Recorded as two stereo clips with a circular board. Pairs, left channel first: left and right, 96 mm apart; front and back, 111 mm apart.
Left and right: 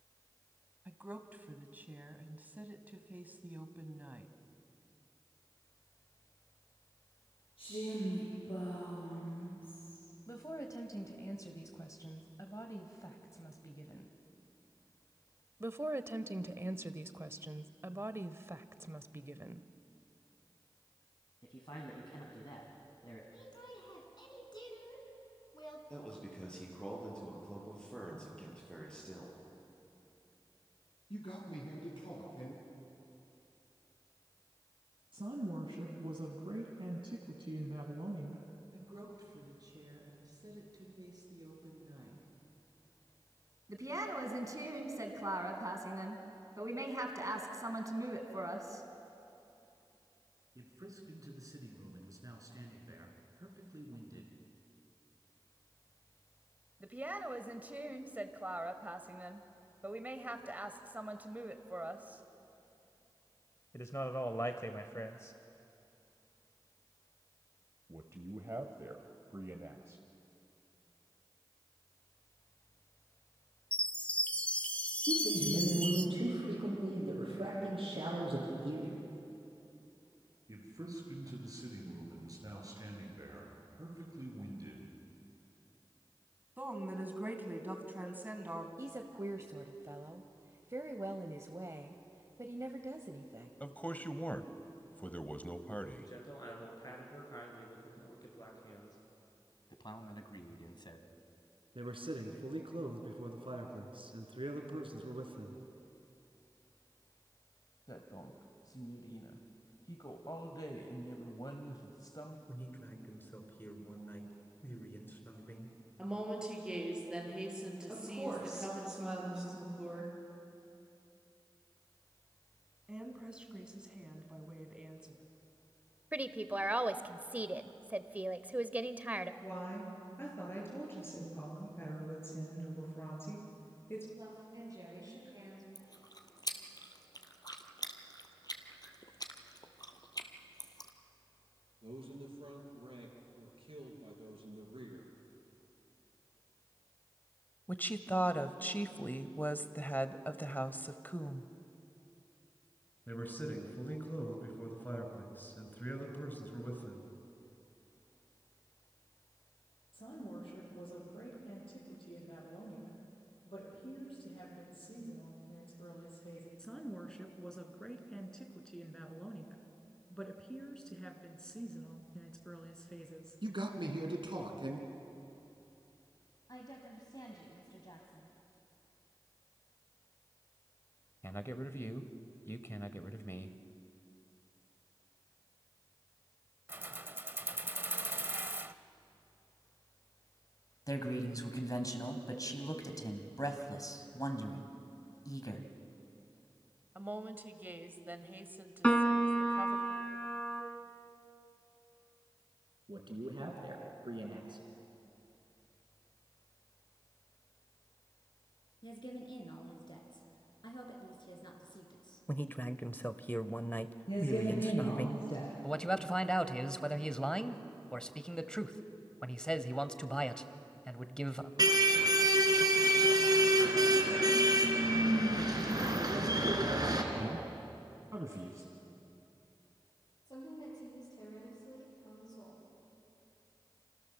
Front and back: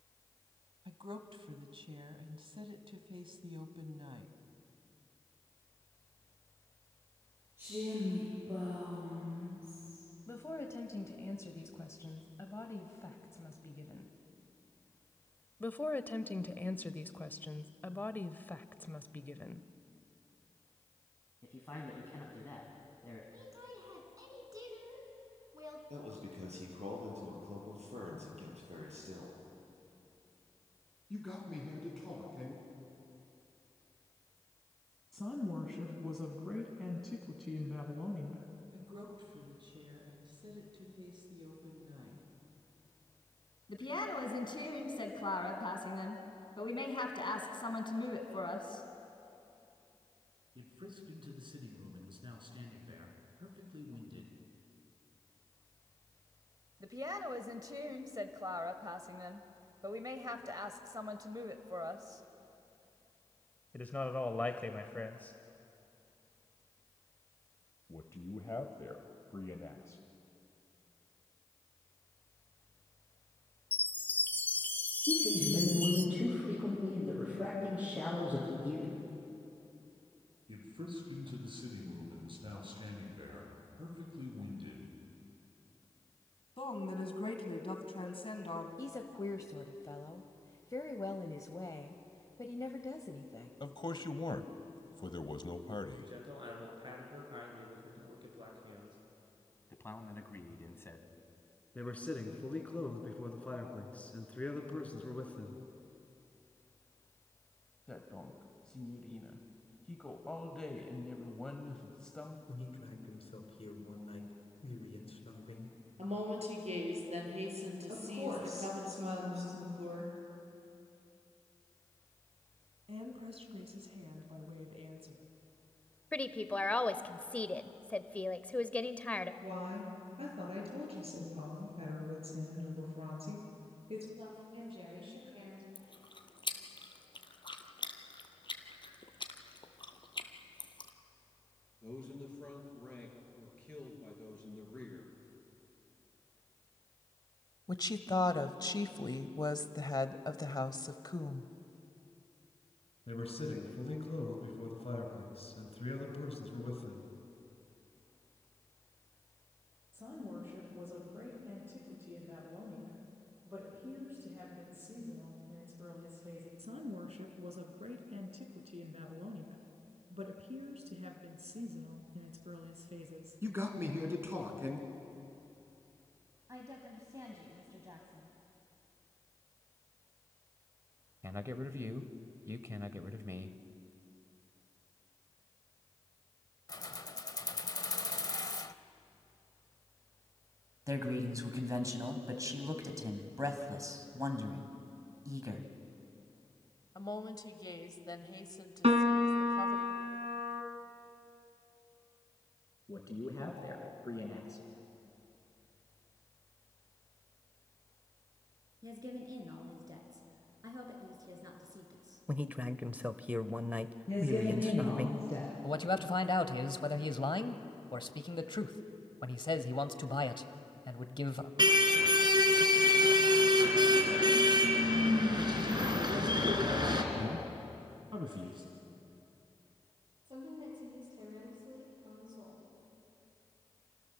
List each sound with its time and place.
0.8 s a woman speaking: 160° right, 1.8 m
7.6 s a woman speaking: 110° left, 6.5 m
10.3 s a woman speaking: 55° left, 1.9 m
15.6 s a woman speaking: 55° right, 0.9 m
21.4 s a man speaking: 65° left, 3 m
23.3 s a woman speaking: 125° left, 4 m
25.9 s a man speaking: 170° left, 7.5 m
31.1 s a man speaking: 85° left, 4 m
35.1 s a woman speaking: 90° right, 2.5 m
38.7 s a woman speaking: 135° right, 6.5 m
43.7 s a woman speaking: 40° right, 3 m
50.5 s a man speaking: 140° right, 4.5 m
56.8 s a woman speaking: 150° right, 1.2 m
63.7 s a man speaking: 65° left, 1.0 m
67.9 s a man speaking: 50° right, 1.4 m
73.7 s a chime: 40° left, 0.9 m
75.1 s a man speaking: 105° right, 9.5 m
80.5 s a man speaking: 140° right, 7 m
86.6 s a woman speaking: 25° right, 3 m
88.8 s a woman speaking: 45° right, 1.3 m
93.6 s a man speaking: 20° left, 1.3 m
96.0 s a man speaking: 135° left, 5.5 m
99.7 s a man speaking: 65° left, 2 m
101.8 s a man speaking: 80° right, 3 m
107.9 s a woman speaking: 80° left, 1.7 m
112.5 s a man speaking: 25° left, 4.5 m
116.0 s a woman speaking: 170° right, 6 m
117.9 s a woman speaking: 175° right, 9.5 m
122.9 s a woman speaking: 170° right, 3 m
126.1 s a woman speaking: 50° right, 0.9 m
129.4 s a woman speaking: 155° left, 7 m
134.2 s a woman speaking: 140° right, 8.5 m
135.8 s chewing: 45° left, 1.6 m
141.8 s a man speaking: 80° right, 5.5 m
147.7 s a woman speaking: 25° left, 1.1 m
153.1 s a man speaking: 20° left, 4.5 m
159.9 s a woman speaking: 110° left, 9 m
166.6 s a woman speaking: 170° left, 3 m
173.4 s a man speaking: 115° right, 3.5 m
176.5 s a woman speaking: 125° left, 2.5 m
181.2 s a man speaking: 130° left, 1.3 m
186.7 s keys jangling: 35° right, 0.8 m
190.9 s a man speaking: 125° left, 2.5 m
196.9 s a woman speaking: 30° right, 1.5 m
198.8 s a piano: 165° left, 2.5 m
202.9 s a man speaking: 60° right, 4 m
208.8 s a woman speaking: 125° left, 4.5 m
212.3 s a man speaking: 125° left, 0.9 m
214.1 s a woman speaking: 60° left, 6 m
215.6 s a man speaking: 10° left, 1.3 m
221.6 s a car horn: 135° right, 2.5 m
227.1 s a man speaking: 145° right, 2.5 m
230.2 s a woman speaking: 135° left, 9.5 m